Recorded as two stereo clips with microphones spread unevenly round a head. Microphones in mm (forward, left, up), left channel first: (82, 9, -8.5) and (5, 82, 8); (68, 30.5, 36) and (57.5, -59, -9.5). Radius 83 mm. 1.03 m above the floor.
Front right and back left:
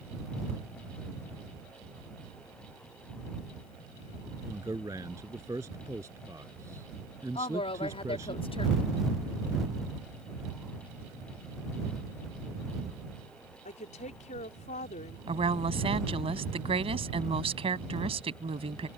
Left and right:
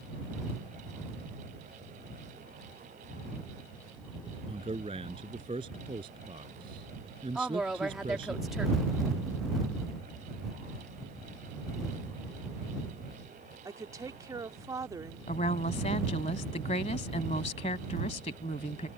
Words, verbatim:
Anka ran to the first post box. And all, moreover, had their coats turned. I could take care of Father. And around Los Angeles, the greatest and most characteristic moving picture.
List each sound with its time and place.
4.5 s a man speaking: 150° right
7.3 s a woman speaking: 15° right
13.7 s a woman speaking: 45° right
15.3 s a woman speaking: 110° left